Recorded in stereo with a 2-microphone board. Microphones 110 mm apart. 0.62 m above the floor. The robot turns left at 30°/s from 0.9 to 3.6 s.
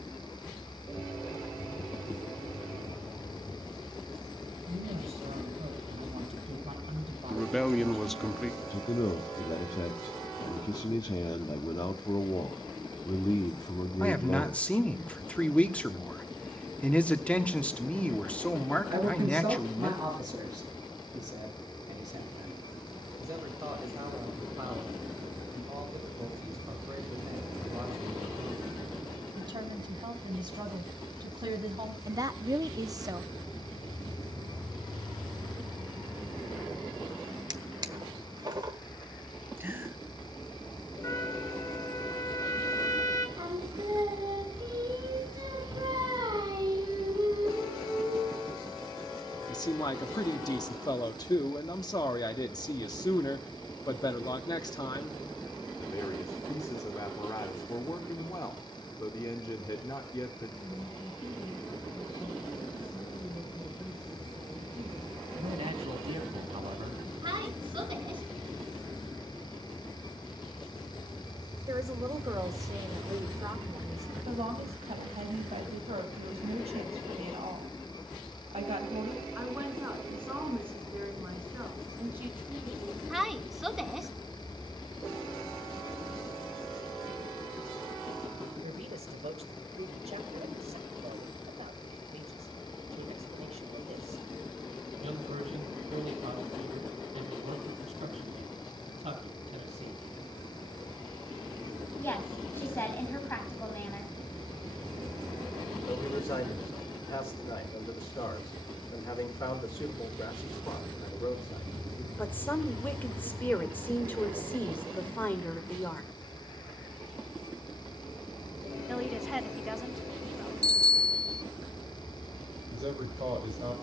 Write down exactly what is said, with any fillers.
The rebellion was complete. I took an oath to that effect, and kissing his hand, I went out for a walk, relieved from a great I have loss. Not seen him for three weeks or more, and his attentions to me were so marked that I, I naturally my met officers, he said, and he sat down. Has ever thought is how how in all difficulties our brave men are largely determined to help in the struggle to clear the hall. And that really is so. Seem like a pretty decent fellow too, and I'm sorry I didn't see you sooner, but better luck next time. The various pieces of apparatus were working well, though the engine had not yet been... No natural vehicle, however. Hi, look at it. There was a little girl staying at Lady Throckmorton's. The longest cut pending by the road, there was no chance for me at all. I got home. I went out and saw Missus Berry myself, and she treated me. Hi, so this. Revitas devotes the concluding chapter of the second volume, about fifty pages, to an explanation of this. The young version clearly followed Peter into a local construction camp, Kentucky, Tennessee. Yes, she said in her practical manner. So he resigned himself. Passed the night under the stars, and having found a suitable grassy spot by the roadside. But some wicked spirit seemed to have seized the finder of the ark. He'll eat his head if he doesn't. His every thought is not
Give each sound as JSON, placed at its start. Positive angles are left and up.
{"t": 4.7, "sound": "a woman speaking", "side_deg": -65, "distance_m": 5.0}
{"t": 7.3, "sound": "a man speaking", "side_deg": 5, "distance_m": 0.6}
{"t": 8.6, "sound": "a man speaking", "side_deg": 40, "distance_m": 1.1}
{"t": 14.0, "sound": "a man speaking", "side_deg": 10, "distance_m": 1.4}
{"t": 18.9, "sound": "a man speaking", "side_deg": -35, "distance_m": 9.0}
{"t": 23.2, "sound": "a man speaking", "side_deg": -30, "distance_m": 3.0}
{"t": 29.4, "sound": "a woman speaking", "side_deg": -45, "distance_m": 4.0}
{"t": 32.0, "sound": "a woman speaking", "side_deg": -35, "distance_m": 0.7}
{"t": 37.5, "sound": "a drawer", "side_deg": -40, "distance_m": 1.3}
{"t": 39.6, "sound": "a gasp", "side_deg": -20, "distance_m": 2.0}
{"t": 41.0, "sound": "a trumpet", "side_deg": 30, "distance_m": 3.5}
{"t": 43.4, "sound": "singing", "side_deg": -40, "distance_m": 2.5}
{"t": 49.5, "sound": "a man speaking", "side_deg": 35, "distance_m": 1.0}
{"t": 55.8, "sound": "a man speaking", "side_deg": 35, "distance_m": 1.4}
{"t": 60.6, "sound": "a woman speaking", "side_deg": -15, "distance_m": 6.0}
{"t": 65.4, "sound": "a man speaking", "side_deg": -60, "distance_m": 4.5}
{"t": 67.2, "sound": "a woman speaking", "side_deg": -45, "distance_m": 8.0}
{"t": 71.7, "sound": "a woman speaking", "side_deg": -30, "distance_m": 1.9}
{"t": 74.2, "sound": "a woman speaking", "side_deg": -70, "distance_m": 3.5}
{"t": 79.3, "sound": "a woman speaking", "side_deg": -20, "distance_m": 5.5}
{"t": 83.1, "sound": "a woman speaking", "side_deg": -5, "distance_m": 1.7}
{"t": 88.6, "sound": "a man speaking", "side_deg": -70, "distance_m": 2.5}
{"t": 95.0, "sound": "a man speaking", "side_deg": -80, "distance_m": 4.5}
{"t": 102.0, "sound": "a woman speaking", "side_deg": 20, "distance_m": 4.5}
{"t": 105.9, "sound": "a man speaking", "side_deg": 30, "distance_m": 2.5}
{"t": 112.2, "sound": "a woman speaking", "side_deg": 15, "distance_m": 1.8}
{"t": 118.9, "sound": "a woman speaking", "side_deg": 0, "distance_m": 1.0}
{"t": 120.6, "sound": "a bicycle bell", "side_deg": 70, "distance_m": 2.0}
{"t": 122.7, "sound": "a man speaking", "side_deg": -45, "distance_m": 2.5}